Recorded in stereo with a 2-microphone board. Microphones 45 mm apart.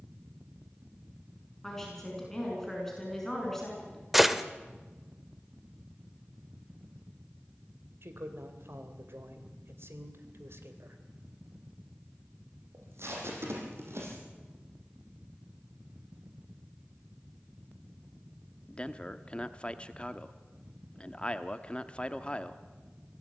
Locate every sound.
1.6 s a woman speaking: 10° left (ahead or behind), 6 m
4.1 s a gunshot: 5° right (ahead or behind), 0.9 m
8.0 s a man speaking: 65° right (ahead or behind), 2.5 m
12.7 s tape being pulled: 75° right (ahead or behind), 5.5 m
18.7 s a man speaking: 25° left (ahead or behind), 1.0 m